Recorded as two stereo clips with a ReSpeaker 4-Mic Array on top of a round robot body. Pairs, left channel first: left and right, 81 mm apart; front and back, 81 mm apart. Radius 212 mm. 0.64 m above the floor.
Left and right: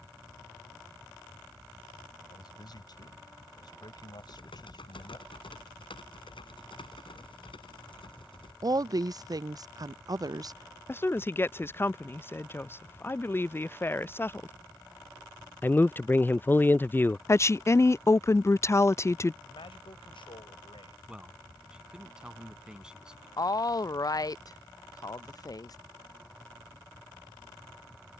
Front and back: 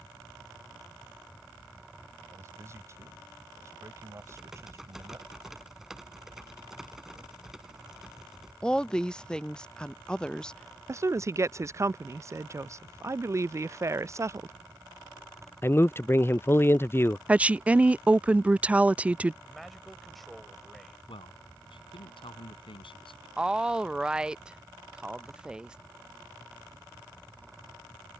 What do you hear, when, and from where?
2.3 s a man speaking: 125° left
4.2 s typing on a keyboard: 95° left
8.6 s a woman speaking: 80° right
10.9 s a woman speaking: 140° left
15.6 s a man speaking: 40° left
17.3 s a woman speaking: 115° left
19.4 s a man speaking: 90° left
21.1 s a man speaking: 10° right
23.4 s a woman speaking: 100° left